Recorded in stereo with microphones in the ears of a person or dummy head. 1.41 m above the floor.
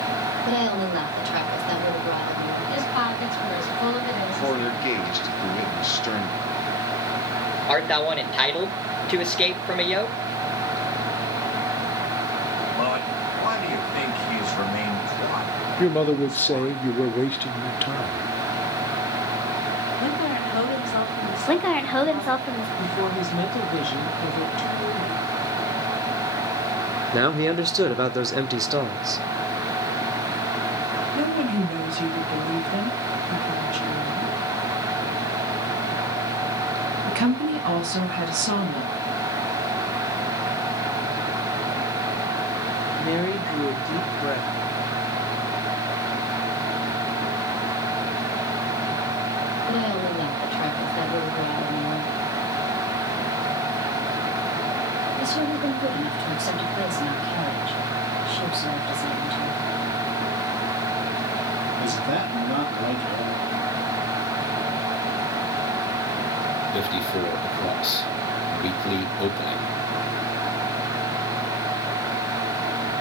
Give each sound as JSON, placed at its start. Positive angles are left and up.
{"t": 0.5, "sound": "a woman speaking", "side_deg": -80, "distance_m": 3.0}
{"t": 2.7, "sound": "a woman speaking", "side_deg": 85, "distance_m": 4.5}
{"t": 4.2, "sound": "a man speaking", "side_deg": 20, "distance_m": 1.0}
{"t": 7.7, "sound": "a man speaking", "side_deg": 5, "distance_m": 1.6}
{"t": 12.8, "sound": "a man speaking", "side_deg": 80, "distance_m": 4.0}
{"t": 15.8, "sound": "a man speaking", "side_deg": 10, "distance_m": 0.9}
{"t": 20.0, "sound": "a woman speaking", "side_deg": 80, "distance_m": 1.5}
{"t": 21.5, "sound": "a woman speaking", "side_deg": 10, "distance_m": 1.0}
{"t": 22.8, "sound": "a woman speaking", "side_deg": 70, "distance_m": 3.0}
{"t": 27.1, "sound": "a man speaking", "side_deg": -20, "distance_m": 0.7}
{"t": 31.1, "sound": "a woman speaking", "side_deg": -45, "distance_m": 1.9}
{"t": 37.1, "sound": "a woman speaking", "side_deg": -55, "distance_m": 0.9}
{"t": 43.0, "sound": "a woman speaking", "side_deg": 20, "distance_m": 1.3}
{"t": 49.7, "sound": "a woman speaking", "side_deg": 45, "distance_m": 2.5}
{"t": 55.2, "sound": "a woman speaking", "side_deg": -30, "distance_m": 3.0}
{"t": 61.8, "sound": "a man speaking", "side_deg": -50, "distance_m": 3.0}
{"t": 66.7, "sound": "a man speaking", "side_deg": 30, "distance_m": 2.5}